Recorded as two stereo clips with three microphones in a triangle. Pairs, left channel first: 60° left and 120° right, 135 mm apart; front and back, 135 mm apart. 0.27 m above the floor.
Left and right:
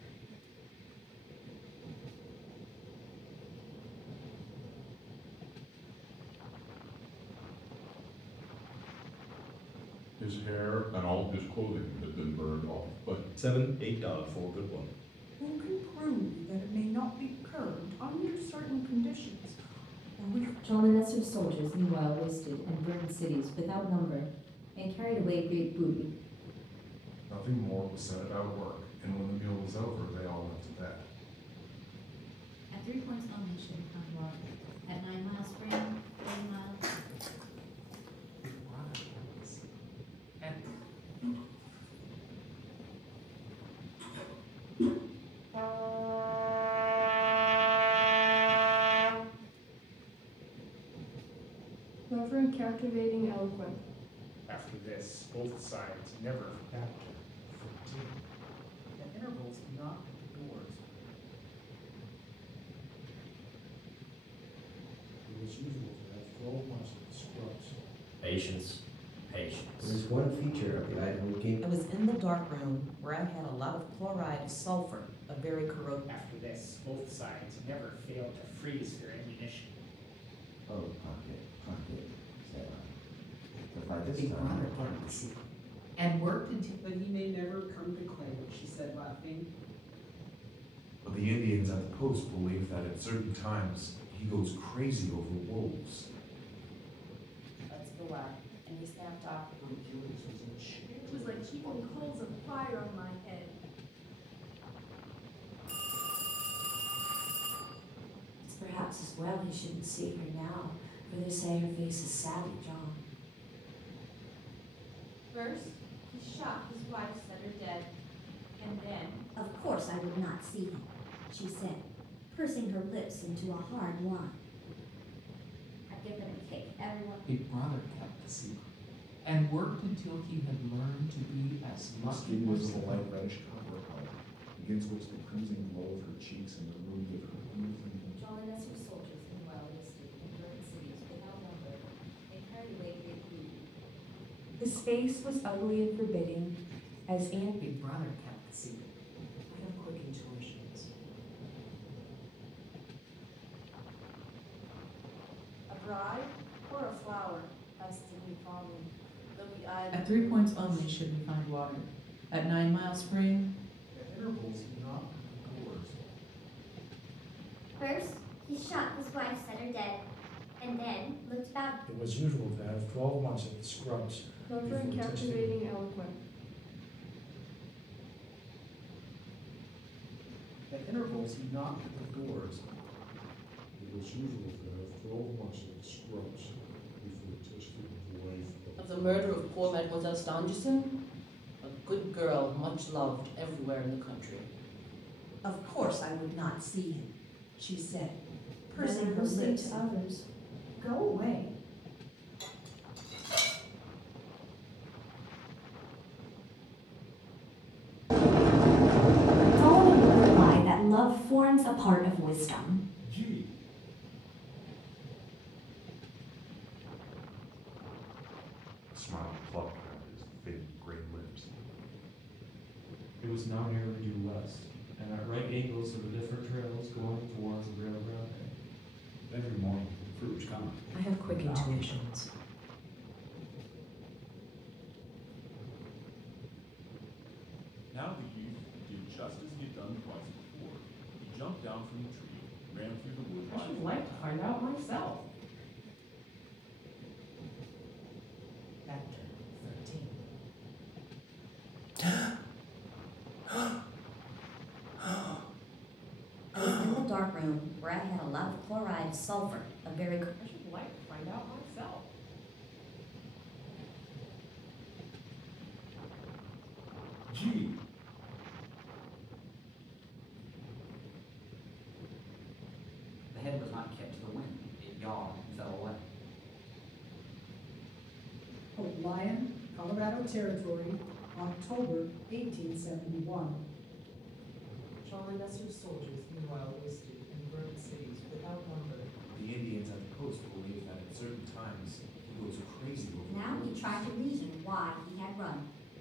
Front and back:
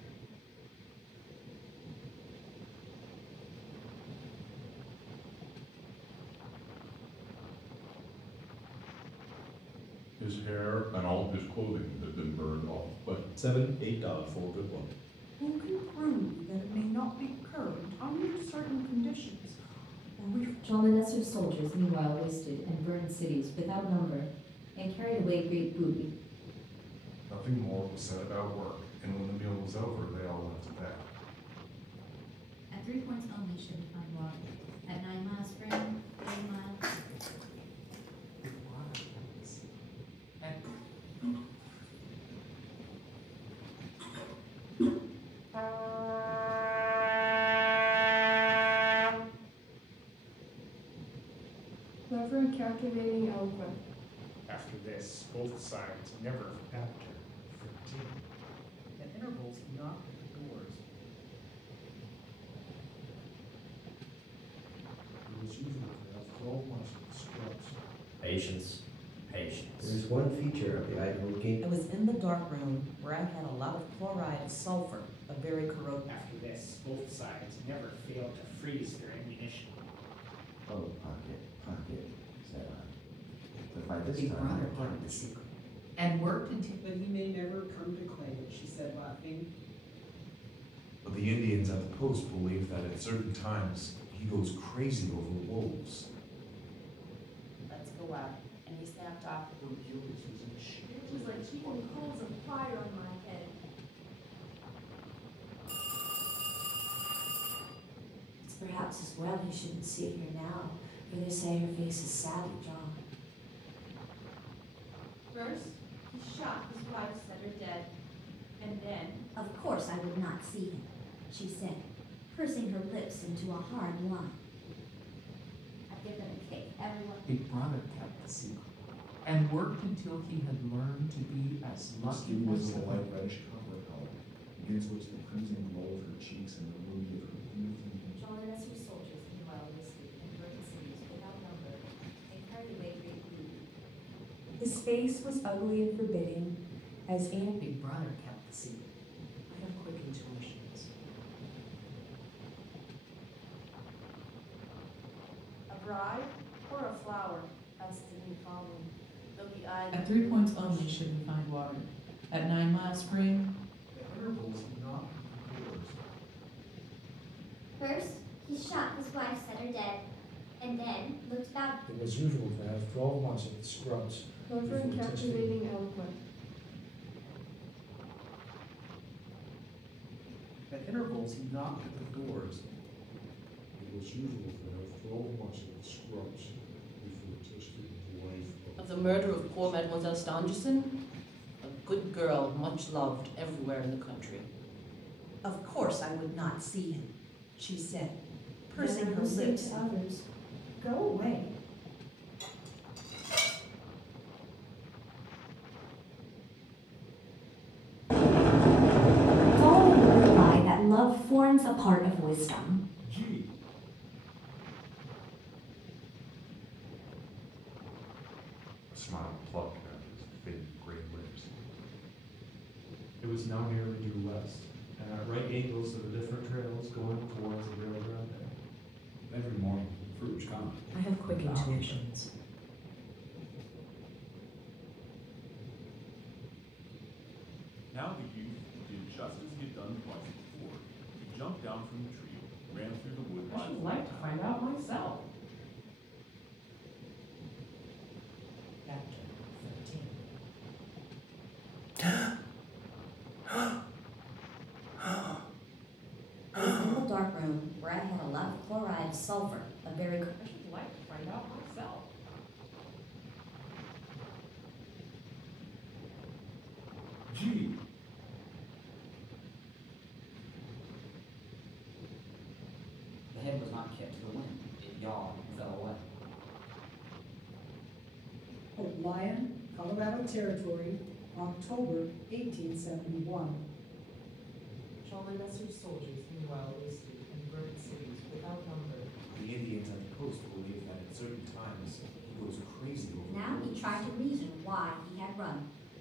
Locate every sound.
10.2 s a man speaking: 145° right, 2 m
13.4 s a man speaking: 10° right, 1.0 m
15.4 s a woman speaking: 65° right, 1.0 m
20.6 s a woman speaking: 145° right, 1.7 m
27.3 s a man speaking: 95° left, 1.3 m
32.7 s a woman speaking: 135° right, 3 m
35.7 s footsteps: 100° right, 1.8 m; by 39.0 s 35° left, 1.4 m
38.4 s a woman speaking: 40° right, 1.3 m
40.6 s a toilet flushing: 105° right, 2.5 m
45.5 s a trumpet: 110° right, 0.5 m
52.1 s a woman speaking: 60° right, 1.1 m
54.5 s a man speaking: 100° left, 1.1 m
56.7 s a man speaking: 105° right, 2 m
59.0 s a man speaking: 115° right, 0.9 m
65.3 s a man speaking: 125° right, 1.7 m
68.2 s a man speaking: 60° left, 1.6 m
69.8 s a man speaking: 145° right, 2.5 m
71.6 s a woman speaking: 145° left, 1.0 m
76.1 s a man speaking: 130° right, 2.5 m
80.7 s a man speaking: 55° left, 1.7 m
84.2 s a woman speaking: 150° right, 3 m
86.8 s a woman speaking: 15° left, 1.7 m
91.0 s a man speaking: 75° right, 1.2 m
97.7 s a woman speaking: 85° right, 1.2 m
99.6 s a man speaking: 155° right, 2.5 m
101.0 s a woman speaking: 150° left, 1.1 m
105.7 s a phone ringing: 135° right, 2.0 m
108.4 s a woman speaking: 160° right, 1.8 m
115.3 s a woman speaking: 155° right, 2.5 m
119.4 s a woman speaking: 75° left, 1.2 m
125.9 s a woman speaking: 100° right, 2 m
127.3 s a woman speaking: 60° left, 1.3 m
132.0 s a man speaking: 150° right, 1.4 m
138.2 s a woman speaking: 90° right, 1.5 m
144.6 s a woman speaking: straight behind, 1.0 m
147.6 s a woman speaking: 80° right, 0.9 m
149.5 s a woman speaking: 115° right, 2.5 m
155.7 s a woman speaking: 75° right, 1.2 m
159.9 s a woman speaking: 155° right, 1.3 m
163.9 s a man speaking: 105° right, 1.4 m
167.8 s a woman speaking: 5° right, 1.5 m
171.9 s a man speaking: 35° right, 1.5 m
174.5 s a woman speaking: straight ahead, 1.0 m
180.7 s a man speaking: 100° right, 1.1 m
183.8 s a man speaking: 150° right, 2.5 m
188.8 s a woman speaking: 95° right, 1.0 m
195.4 s a woman speaking: 90° left, 1.3 m
198.8 s a woman speaking: 170° right, 2 m
202.4 s dishes clattering: 15° left, 1.8 m
208.1 s boiling: 65° right, 0.8 m
209.6 s a woman speaking: 130° right, 1.8 m
213.0 s a man speaking: 170° right, 2 m
218.9 s a man speaking: 60° right, 0.9 m
223.2 s a man speaking: 145° right, 2.5 m
229.3 s a man speaking: 115° left, 1.8 m
230.9 s a woman speaking: 45° right, 0.9 m
237.9 s a man speaking: 65° left, 1.0 m
243.5 s a woman speaking: 40° left, 1.7 m
248.9 s a man speaking: 170° right, 1.4 m
252.0 s a gasp: 70° left, 0.5 m
256.6 s a woman speaking: 155° left, 1.2 m
260.4 s a woman speaking: 110° left, 1.2 m
267.3 s a man speaking: 115° right, 1.3 m
273.3 s a man speaking: 160° left, 1.2 m
278.8 s a woman speaking: 160° right, 1.9 m
285.0 s a woman speaking: 105° left, 1.9 m
289.3 s a man speaking: 25° left, 1.5 m
293.3 s a woman speaking: 100° left, 1.5 m